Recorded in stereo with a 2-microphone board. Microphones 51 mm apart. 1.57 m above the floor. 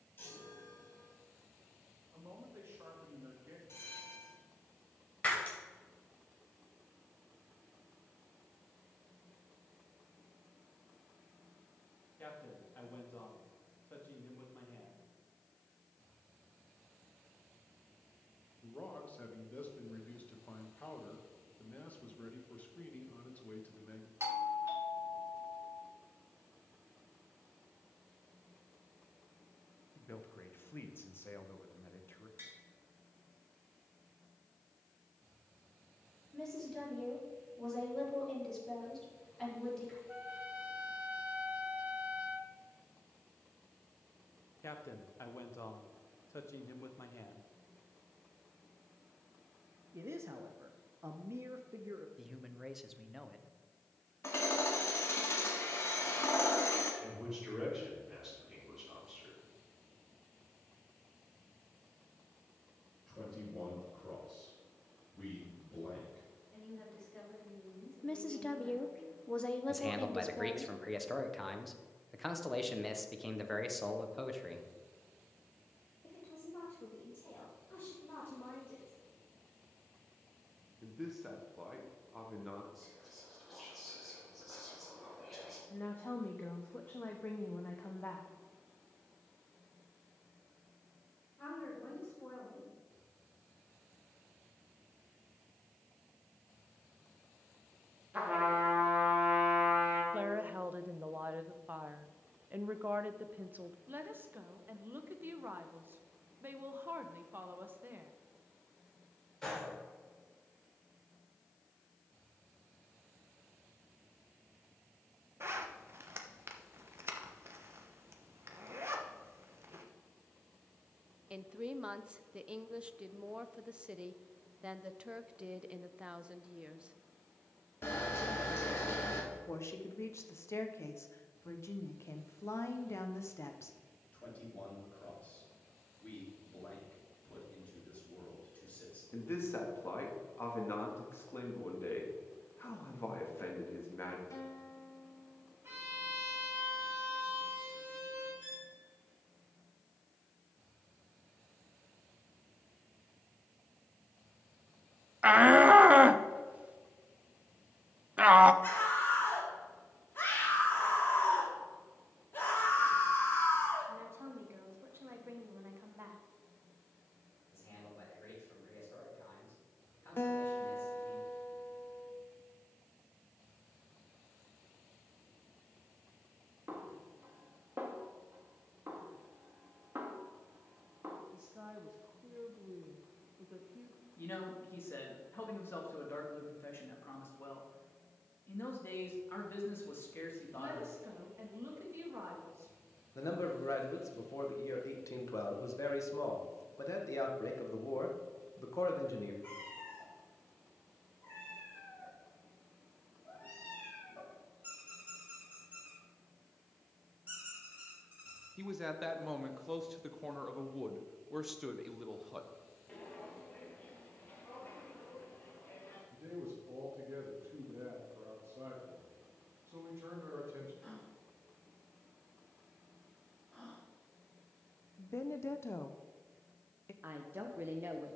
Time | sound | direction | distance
0.2 | a chime | 45° left (ahead or behind) | 3.5 m
2.1 | a man speaking | 60° right (ahead or behind) | 2.5 m
3.7 | a bell | 55° left (ahead or behind) | 3 m
5.2 | breaking glass | 30° left (ahead or behind) | 2.5 m
12.2 | a man speaking | 40° left (ahead or behind) | 2.5 m
18.6 | a man speaking | 30° left (ahead or behind) | 1.5 m
24.2 | a doorbell | 60° right (ahead or behind) | 1.1 m
29.9 | a man speaking | 45° left (ahead or behind) | 1.1 m
32.4 | tapping | 50° right (ahead or behind) | 1.8 m
36.3 | a woman speaking | 10° left (ahead or behind) | 4 m
40.1 | a trumpet | 25° right (ahead or behind) | 0.7 m
44.6 | a man speaking | 60° left (ahead or behind) | 1.1 m
49.9 | a man speaking | 55° right (ahead or behind) | 0.7 m
52.2 | a man speaking | 5° right (ahead or behind) | 0.8 m
54.2 | hammering | 60° left (ahead or behind) | 1.8 m
57.0 | a man speaking | 5° right (ahead or behind) | 4.5 m
63.1 | a man speaking | 5° left (ahead or behind) | 3.5 m
66.5 | a woman speaking | 15° left (ahead or behind) | 3.5 m
68.0 | a woman speaking | 20° left (ahead or behind) | 0.9 m
69.7 | a man speaking | centre (ahead or behind) | 1.0 m
76.0 | a woman speaking | 45° left (ahead or behind) | 2.0 m
80.8 | a man speaking | 5° right (ahead or behind) | 1.1 m
82.8 | whispering | centre (ahead or behind) | 5 m
85.7 | a woman speaking | 35° left (ahead or behind) | 0.9 m
91.4 | a woman speaking | 30° left (ahead or behind) | 5 m
98.1 | a trumpet | 30° right (ahead or behind) | 2.5 m
100.1 | a woman speaking | 35° right (ahead or behind) | 0.6 m
103.9 | a woman speaking | 45° right (ahead or behind) | 1.0 m
109.4 | a gunshot | 10° left (ahead or behind) | 4 m
115.4 | a zipper | 55° right (ahead or behind) | 1.0 m
121.3 | a woman speaking | 20° right (ahead or behind) | 0.5 m
127.8 | a camera shutter | 50° left (ahead or behind) | 2.5 m
129.3 | a woman speaking | 60° left (ahead or behind) | 1.0 m
134.1 | a man speaking | 30° left (ahead or behind) | 3.5 m
139.1 | a man speaking | 50° left (ahead or behind) | 1.9 m
144.3 | a guitar | 75° left (ahead or behind) | 1.9 m
145.6 | a violin | 50° right (ahead or behind) | 3.5 m
148.4 | a violin | 25° right (ahead or behind) | 5 m
155.2 | a shout | 30° right (ahead or behind) | 0.5 m
158.6 | a scream | 45° left (ahead or behind) | 3 m
163.9 | a woman speaking | 50° right (ahead or behind) | 1.5 m
167.5 | a man speaking | 45° left (ahead or behind) | 5 m
170.2 | a guitar | 45° left (ahead or behind) | 1.0 m
176.7 | a snare drum | 45° right (ahead or behind) | 1.3 m
181.3 | a woman speaking | 20° right (ahead or behind) | 0.9 m
184.2 | a man speaking | 45° left (ahead or behind) | 2.0 m
190.6 | a woman speaking | 60° right (ahead or behind) | 2.5 m
193.2 | a man speaking | 85° left | 1.4 m
199.4 | a cat meowing | 40° left (ahead or behind) | 4.5 m
204.6 | a squeak | 30° right (ahead or behind) | 4.5 m
208.6 | a man speaking | 5° right (ahead or behind) | 0.9 m
212.9 | footsteps | 20° left (ahead or behind) | 1.7 m
216.1 | a man speaking | 55° right (ahead or behind) | 2 m
220.8 | a gasp | 5° left (ahead or behind) | 5 m
225.0 | a woman speaking | 55° left (ahead or behind) | 0.6 m
227.0 | a woman speaking | 45° right (ahead or behind) | 0.9 m